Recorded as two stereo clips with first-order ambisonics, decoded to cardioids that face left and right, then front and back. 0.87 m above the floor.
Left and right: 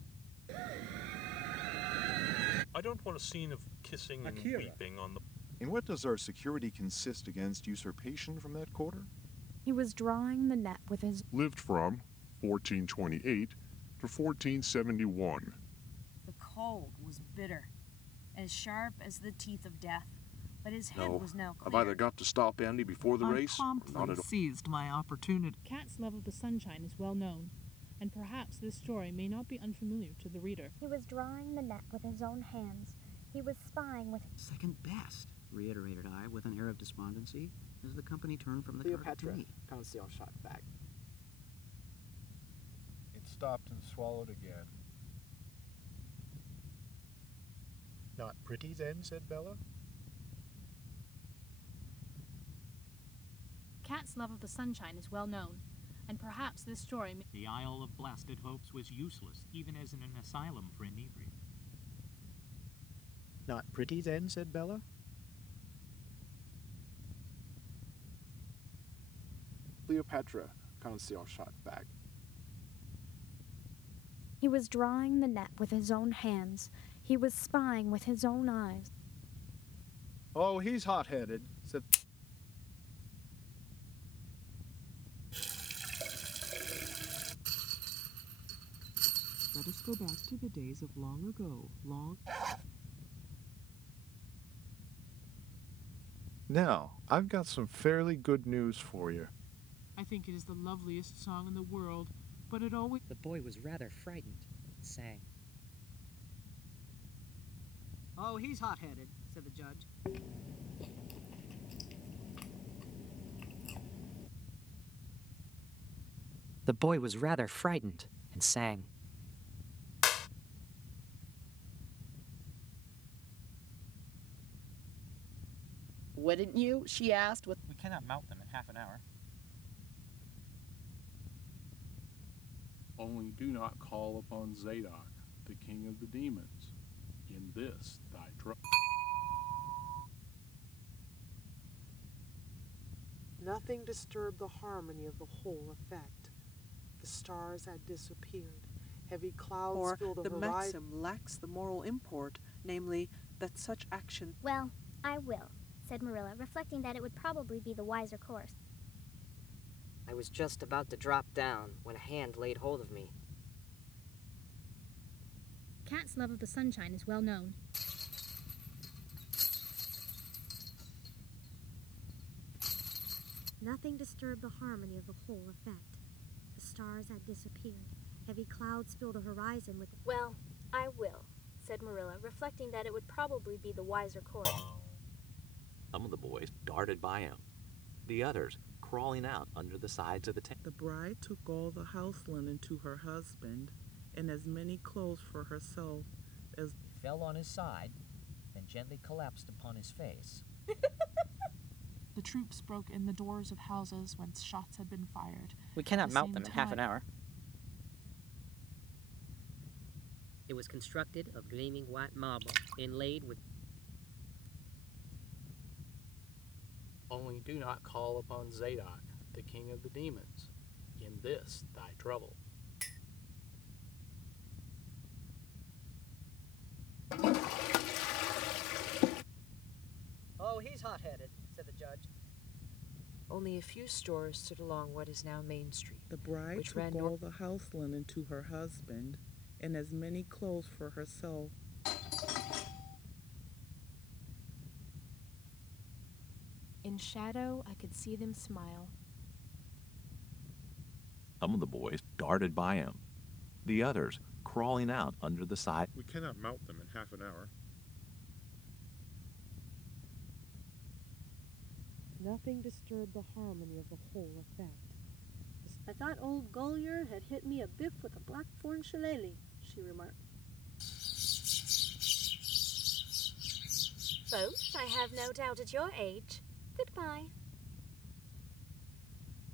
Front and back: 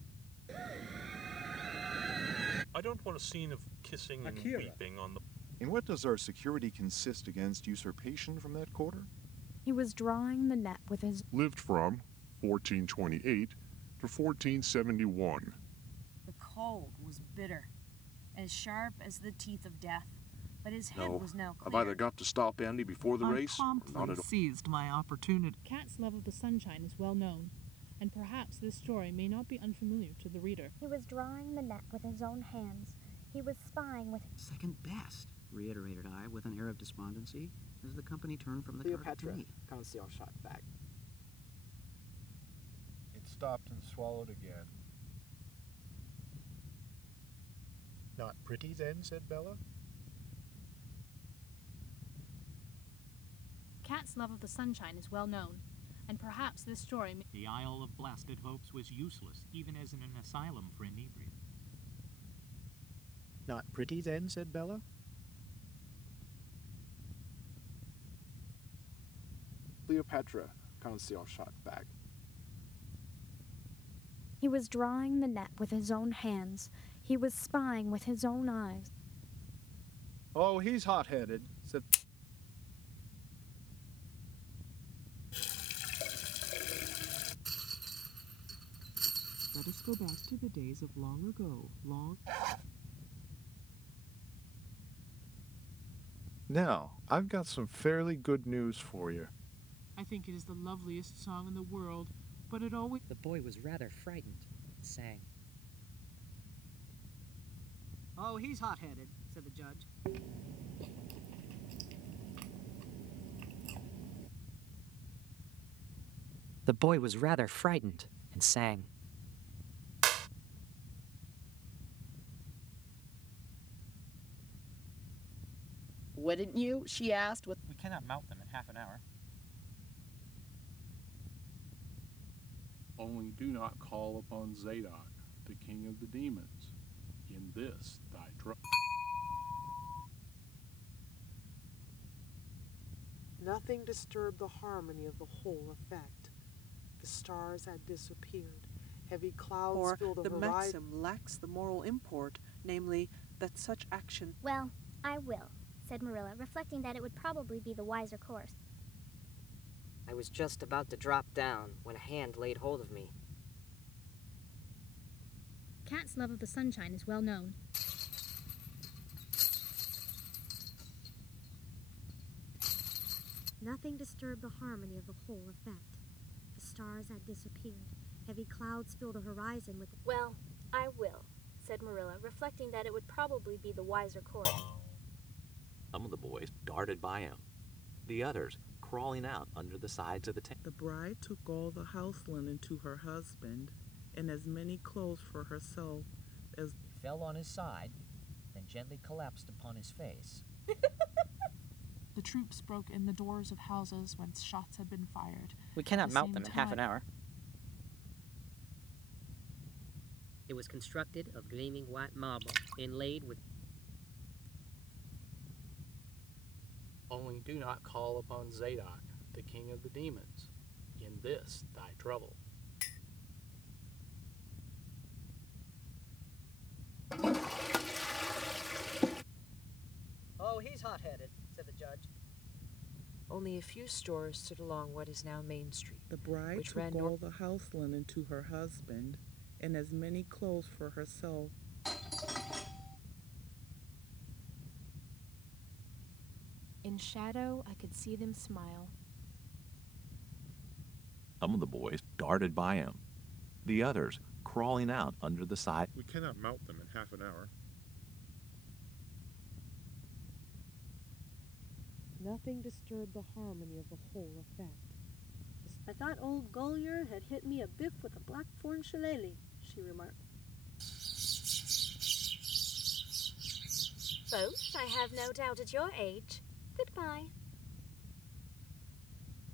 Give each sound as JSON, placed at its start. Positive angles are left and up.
{"t": 0.5, "sound": "a scream", "azimuth_deg": -115}
{"t": 2.7, "sound": "a man speaking", "azimuth_deg": 140}
{"t": 4.2, "sound": "a man speaking", "azimuth_deg": -55}
{"t": 5.6, "sound": "a man speaking", "azimuth_deg": 175}
{"t": 9.7, "sound": "a woman speaking", "azimuth_deg": -50}
{"t": 11.3, "sound": "a man speaking", "azimuth_deg": 150}
{"t": 16.3, "sound": "a woman speaking", "azimuth_deg": 135}
{"t": 20.9, "sound": "a man speaking", "azimuth_deg": 70}
{"t": 23.2, "sound": "a woman speaking", "azimuth_deg": 155}
{"t": 25.6, "sound": "a woman speaking", "azimuth_deg": -175}
{"t": 30.8, "sound": "a woman speaking", "azimuth_deg": -130}
{"t": 34.4, "sound": "a man speaking", "azimuth_deg": 80}
{"t": 38.8, "sound": "a man speaking", "azimuth_deg": 55}
{"t": 43.1, "sound": "a man speaking", "azimuth_deg": 130}
{"t": 48.2, "sound": "a man speaking", "azimuth_deg": -160}
{"t": 53.8, "sound": "a woman speaking", "azimuth_deg": 0}
{"t": 57.3, "sound": "a man speaking", "azimuth_deg": 150}
{"t": 63.5, "sound": "a man speaking", "azimuth_deg": 105}
{"t": 69.9, "sound": "a man speaking", "azimuth_deg": -30}
{"t": 74.4, "sound": "a woman speaking", "azimuth_deg": 75}
{"t": 80.3, "sound": "a man speaking", "azimuth_deg": 165}
{"t": 81.9, "sound": "scissors", "azimuth_deg": 45}
{"t": 85.3, "sound": "a running tap", "azimuth_deg": -15}
{"t": 87.5, "sound": "a rattle", "azimuth_deg": -105}
{"t": 89.5, "sound": "a woman speaking", "azimuth_deg": -165}
{"t": 92.3, "sound": "a zipper", "azimuth_deg": -160}
{"t": 96.5, "sound": "a man speaking", "azimuth_deg": -100}
{"t": 100.0, "sound": "a woman speaking", "azimuth_deg": 110}
{"t": 103.1, "sound": "a man speaking", "azimuth_deg": -170}
{"t": 108.2, "sound": "a man speaking", "azimuth_deg": 130}
{"t": 110.0, "sound": "chewing", "azimuth_deg": 155}
{"t": 116.7, "sound": "a man speaking", "azimuth_deg": -170}
{"t": 120.0, "sound": "a clap", "azimuth_deg": 140}
{"t": 126.2, "sound": "a woman speaking", "azimuth_deg": -90}
{"t": 127.7, "sound": "a man speaking", "azimuth_deg": -120}
{"t": 133.0, "sound": "a man speaking", "azimuth_deg": 130}
{"t": 138.6, "sound": "a bell", "azimuth_deg": -75}
{"t": 143.4, "sound": "a woman speaking", "azimuth_deg": 0}
{"t": 149.7, "sound": "a woman speaking", "azimuth_deg": 175}
{"t": 154.4, "sound": "a woman speaking", "azimuth_deg": 120}
{"t": 160.1, "sound": "a man speaking", "azimuth_deg": 45}
{"t": 165.9, "sound": "a woman speaking", "azimuth_deg": -55}
{"t": 167.7, "sound": "a rattle", "azimuth_deg": 15}
{"t": 173.6, "sound": "a woman speaking", "azimuth_deg": -95}
{"t": 180.1, "sound": "a woman speaking", "azimuth_deg": 150}
{"t": 184.4, "sound": "a clunk", "azimuth_deg": 30}
{"t": 185.9, "sound": "a man speaking", "azimuth_deg": -105}
{"t": 190.6, "sound": "a woman speaking", "azimuth_deg": -55}
{"t": 196.8, "sound": "a man speaking", "azimuth_deg": 100}
{"t": 200.7, "sound": "a giggle", "azimuth_deg": 180}
{"t": 202.2, "sound": "a woman speaking", "azimuth_deg": -30}
{"t": 205.8, "sound": "a man speaking", "azimuth_deg": -140}
{"t": 210.5, "sound": "a man speaking", "azimuth_deg": -120}
{"t": 212.4, "sound": "a splash", "azimuth_deg": -120}
{"t": 217.1, "sound": "a man speaking", "azimuth_deg": 135}
{"t": 222.8, "sound": "a clink", "azimuth_deg": 0}
{"t": 227.1, "sound": "a toilet flushing", "azimuth_deg": 85}
{"t": 230.4, "sound": "a man speaking", "azimuth_deg": -35}
{"t": 233.3, "sound": "a woman speaking", "azimuth_deg": 65}
{"t": 236.1, "sound": "a woman speaking", "azimuth_deg": 160}
{"t": 241.8, "sound": "a doorbell", "azimuth_deg": 90}
{"t": 246.8, "sound": "a woman speaking", "azimuth_deg": 150}
{"t": 251.4, "sound": "a man speaking", "azimuth_deg": 155}
{"t": 256.0, "sound": "a man speaking", "azimuth_deg": 170}
{"t": 262.2, "sound": "a woman speaking", "azimuth_deg": -90}
{"t": 265.9, "sound": "a woman speaking", "azimuth_deg": -45}
{"t": 270.8, "sound": "a bird", "azimuth_deg": 120}
{"t": 274.3, "sound": "a woman speaking", "azimuth_deg": -35}